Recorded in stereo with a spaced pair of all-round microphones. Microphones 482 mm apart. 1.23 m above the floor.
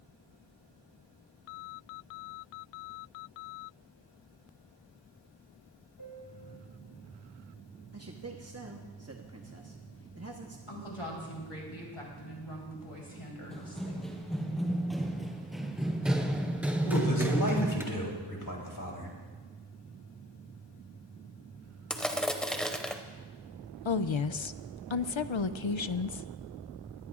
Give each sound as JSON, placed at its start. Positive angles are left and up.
{"t": 6.0, "sound": "a piano", "side_deg": 50, "distance_m": 4.5}
{"t": 7.9, "sound": "a man speaking", "side_deg": -30, "distance_m": 0.9}
{"t": 10.7, "sound": "a woman speaking", "side_deg": 85, "distance_m": 4.0}
{"t": 13.5, "sound": "running footsteps", "side_deg": 0, "distance_m": 2.5}
{"t": 16.9, "sound": "a man speaking", "side_deg": 40, "distance_m": 3.5}
{"t": 21.9, "sound": "crushing", "side_deg": 0, "distance_m": 1.1}
{"t": 23.9, "sound": "a woman speaking", "side_deg": 65, "distance_m": 0.6}